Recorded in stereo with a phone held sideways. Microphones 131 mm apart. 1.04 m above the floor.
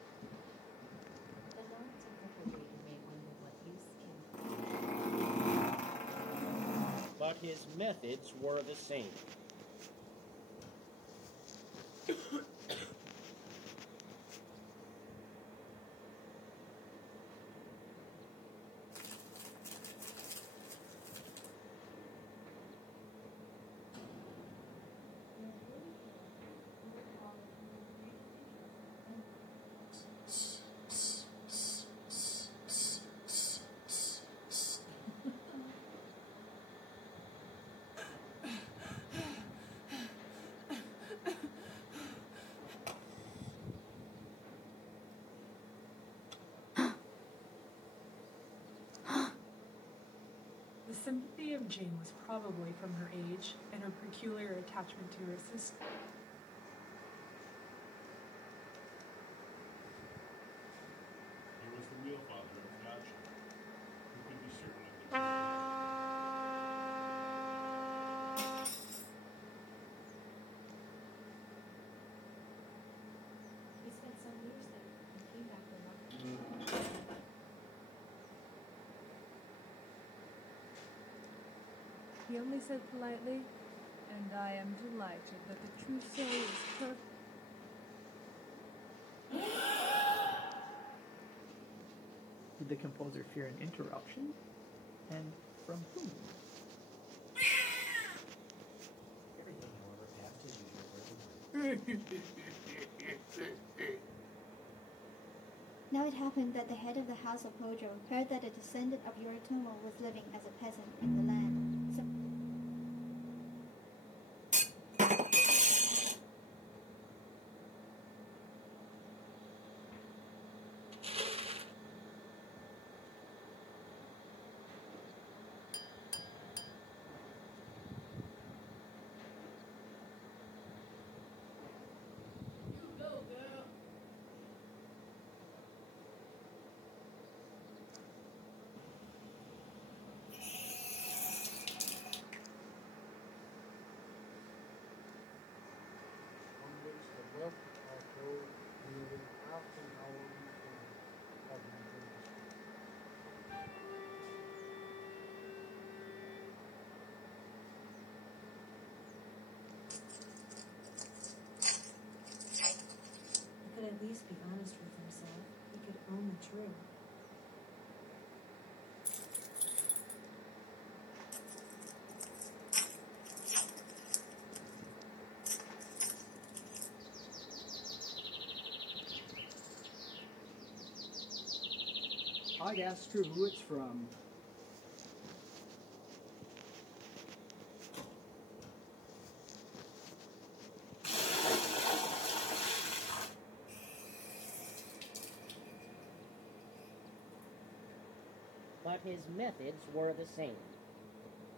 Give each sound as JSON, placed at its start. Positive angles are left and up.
{"t": 0.2, "sound": "footsteps", "side_deg": 65, "distance_m": 2.5}
{"t": 1.6, "sound": "a woman speaking", "side_deg": 80, "distance_m": 4.0}
{"t": 4.3, "sound": "a zipper", "side_deg": 65, "distance_m": 6.0}
{"t": 7.2, "sound": "a man speaking", "side_deg": -60, "distance_m": 0.8}
{"t": 12.1, "sound": "a cough", "side_deg": 60, "distance_m": 2.5}
{"t": 18.9, "sound": "crumpling", "side_deg": 20, "distance_m": 2.5}
{"t": 23.9, "sound": "an explosion", "side_deg": 40, "distance_m": 2.0}
{"t": 25.3, "sound": "a woman speaking", "side_deg": 60, "distance_m": 9.5}
{"t": 29.9, "sound": "a hiss", "side_deg": 35, "distance_m": 3.0}
{"t": 34.9, "sound": "a giggle", "side_deg": 75, "distance_m": 7.0}
{"t": 38.0, "sound": "breathing", "side_deg": 0, "distance_m": 1.8}
{"t": 42.9, "sound": "a crack", "side_deg": -65, "distance_m": 2.0}
{"t": 46.8, "sound": "a gasp", "side_deg": 5, "distance_m": 0.6}
{"t": 50.9, "sound": "a woman speaking", "side_deg": 10, "distance_m": 2.5}
{"t": 55.8, "sound": "a gunshot", "side_deg": 20, "distance_m": 1.1}
{"t": 61.6, "sound": "a man speaking", "side_deg": 80, "distance_m": 7.5}
{"t": 65.1, "sound": "a trumpet", "side_deg": 0, "distance_m": 1.9}
{"t": 68.4, "sound": "cutlery clinking", "side_deg": 75, "distance_m": 4.5}
{"t": 73.8, "sound": "a woman speaking", "side_deg": 60, "distance_m": 3.5}
{"t": 76.1, "sound": "a door slam", "side_deg": 55, "distance_m": 4.0}
{"t": 82.3, "sound": "a woman speaking", "side_deg": -20, "distance_m": 1.2}
{"t": 86.0, "sound": "crushing", "side_deg": 55, "distance_m": 9.5}
{"t": 89.3, "sound": "breathing", "side_deg": 60, "distance_m": 10.0}
{"t": 92.6, "sound": "a man speaking", "side_deg": 15, "distance_m": 0.9}
{"t": 97.3, "sound": "a baby crying", "side_deg": 70, "distance_m": 8.5}
{"t": 99.4, "sound": "a man speaking", "side_deg": 50, "distance_m": 6.0}
{"t": 101.5, "sound": "laughter", "side_deg": -5, "distance_m": 1.6}
{"t": 105.9, "sound": "a woman speaking", "side_deg": 65, "distance_m": 1.8}
{"t": 111.0, "sound": "a piano", "side_deg": 50, "distance_m": 9.5}
{"t": 114.5, "sound": "a clunk", "side_deg": -70, "distance_m": 0.7}
{"t": 120.9, "sound": "crushing", "side_deg": -50, "distance_m": 0.7}
{"t": 125.7, "sound": "a clink", "side_deg": 30, "distance_m": 0.6}
{"t": 132.7, "sound": "a child speaking", "side_deg": 65, "distance_m": 5.5}
{"t": 138.8, "sound": "a running tap", "side_deg": 50, "distance_m": 1.1}
{"t": 142.3, "sound": "a finger snap", "side_deg": 80, "distance_m": 3.5}
{"t": 146.6, "sound": "a man speaking", "side_deg": 25, "distance_m": 3.5}
{"t": 153.5, "sound": "a flute", "side_deg": 80, "distance_m": 4.0}
{"t": 159.9, "sound": "tearing paper", "side_deg": -70, "distance_m": 1.1}
{"t": 163.6, "sound": "a woman speaking", "side_deg": 45, "distance_m": 5.0}
{"t": 169.1, "sound": "keys jangling", "side_deg": -5, "distance_m": 0.8}
{"t": 171.3, "sound": "tearing paper", "side_deg": 75, "distance_m": 1.0}
{"t": 177.0, "sound": "a bird", "side_deg": 35, "distance_m": 2.0}
{"t": 182.6, "sound": "a woman speaking", "side_deg": 10, "distance_m": 1.3}
{"t": 187.9, "sound": "a gunshot", "side_deg": 55, "distance_m": 2.5}
{"t": 191.0, "sound": "a splash", "side_deg": 50, "distance_m": 2.5}
{"t": 193.7, "sound": "a running tap", "side_deg": 70, "distance_m": 3.0}
{"t": 198.8, "sound": "a man speaking", "side_deg": -75, "distance_m": 0.6}